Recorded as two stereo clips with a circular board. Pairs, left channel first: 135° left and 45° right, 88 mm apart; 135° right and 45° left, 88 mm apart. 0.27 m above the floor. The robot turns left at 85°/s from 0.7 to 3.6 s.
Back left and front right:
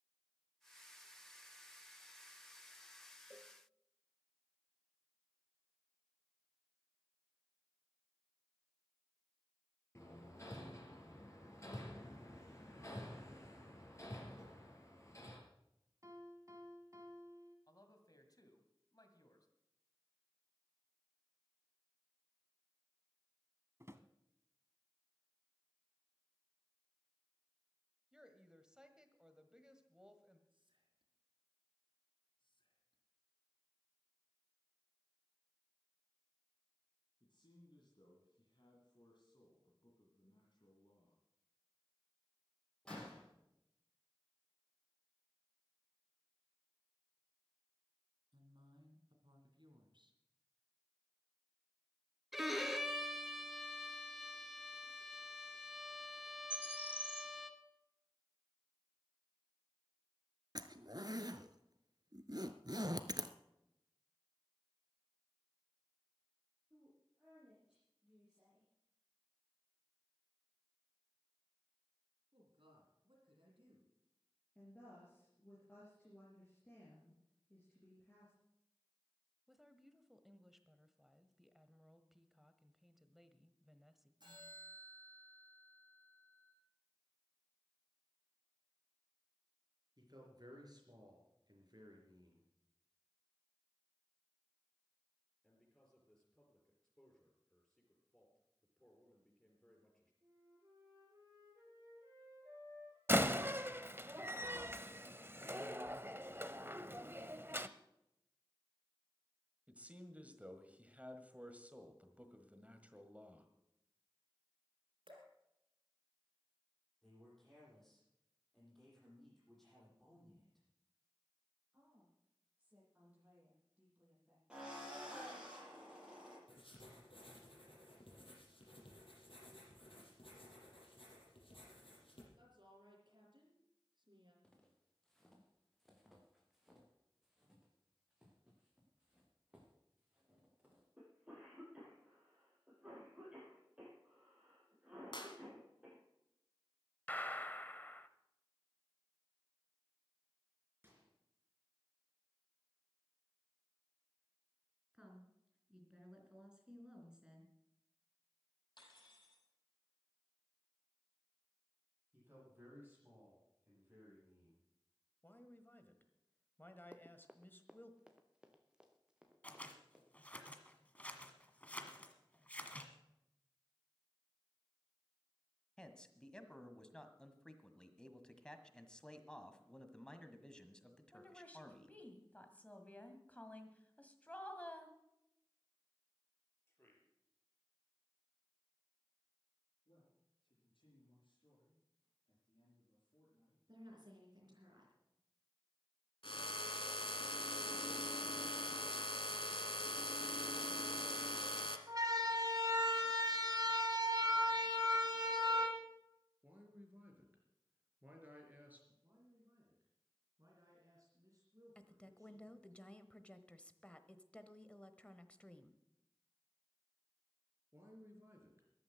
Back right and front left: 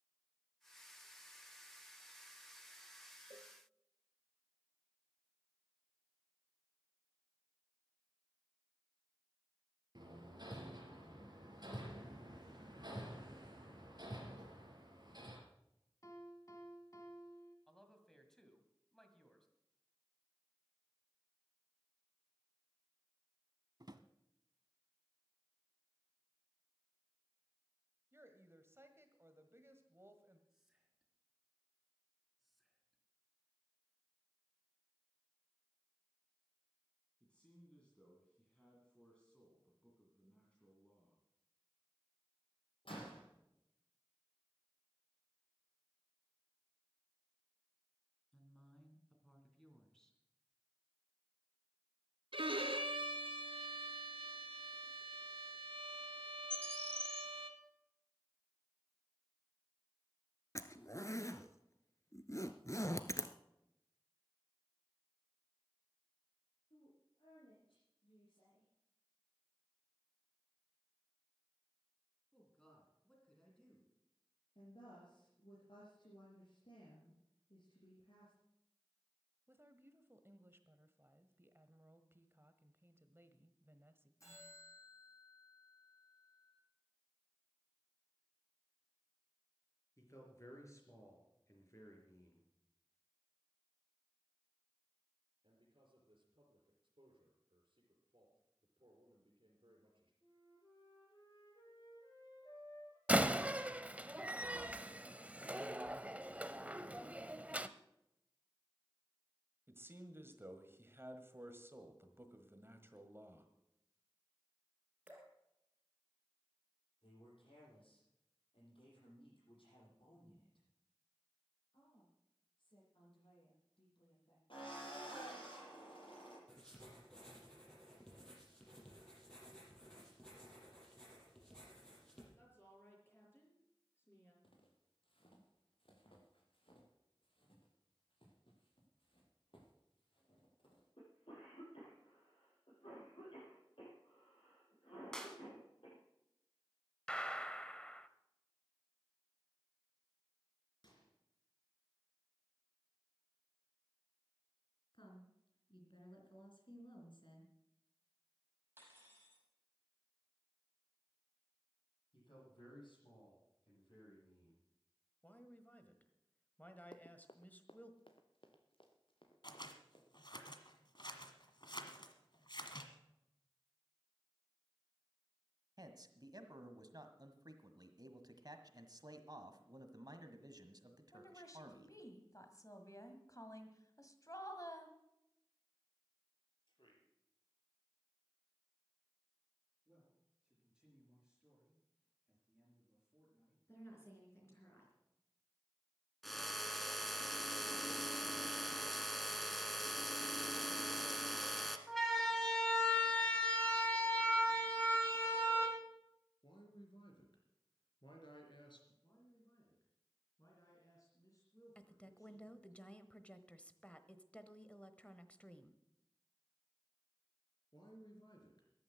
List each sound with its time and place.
3.3 s a cowbell: 25° left, 2 m; by 3.5 s 5° left, 2 m
9.9 s hammering: 80° left, 3.5 m
16.0 s a piano: 90° right, 1.8 m
17.7 s a man speaking: 140° left, 2 m
23.8 s a drawer: 10° left, 0.8 m
28.1 s a woman speaking: 30° left, 1.7 m
30.5 s whispering: 40° right, 4 m
32.4 s whispering: 135° left, 3 m
37.2 s a man speaking: 145° left, 2.5 m
42.9 s a door slam: 145° right, 6.5 m
48.3 s a woman speaking: 55° right, 3 m
52.3 s a violin: 45° left, 1.2 m
56.5 s a bird: 85° left, 1.2 m
60.5 s a zipper: 85° right, 0.8 m
66.7 s a woman speaking: 125° right, 6 m
72.3 s a man speaking: 55° right, 7.5 m
74.5 s a woman speaking: 150° right, 4.5 m
79.5 s a woman speaking: 40° left, 1.2 m
84.2 s a bell: 80° right, 8 m
90.0 s a man speaking: 80° right, 4.5 m
95.4 s a man speaking: 60° left, 4.5 m
100.2 s a flute: 100° right, 6 m
103.1 s a door slam: 15° right, 0.7 m
109.7 s a man speaking: 15° left, 1.6 m
115.1 s dripping: 30° right, 3 m
117.0 s a man speaking: 135° right, 9 m
121.7 s a woman speaking: 115° right, 9.5 m
124.5 s a drill: 125° right, 9 m
126.5 s writing: 140° left, 5.5 m
132.4 s a woman speaking: 75° right, 5.5 m
134.4 s footsteps: 145° right, 4 m; by 140.9 s 120° right, 9.5 m
141.0 s a cough: 120° right, 9 m
145.1 s a clap: 140° left, 1.8 m
147.1 s a gunshot: 165° left, 0.8 m
150.8 s a microwave: 105° right, 4 m
154.9 s a woman speaking: 125° right, 4 m
158.8 s cutlery clinking: 110° left, 5.5 m
162.1 s a man speaking: 110° right, 10 m
165.2 s a man speaking: 175° left, 1.5 m
166.9 s running footsteps: 120° right, 0.6 m; by 170.4 s 125° right, 4.5 m
169.4 s scissors: 150° right, 1.5 m
175.8 s a man speaking: 60° left, 1.6 m
181.1 s a woman speaking: 160° right, 1.9 m
186.7 s a man speaking: 160° right, 5 m
189.8 s a man speaking: 125° left, 5.5 m
193.7 s a woman speaking: 80° right, 4.5 m
196.2 s a drill: 135° left, 1.2 m
201.9 s a siren: 45° right, 2.5 m; by 205.7 s 75° right, 3.5 m
206.4 s a man speaking: 115° right, 4 m
209.0 s a man speaking: 90° right, 3 m
211.8 s a woman speaking: 175° right, 1.0 m
217.7 s a man speaking: 105° right, 4.5 m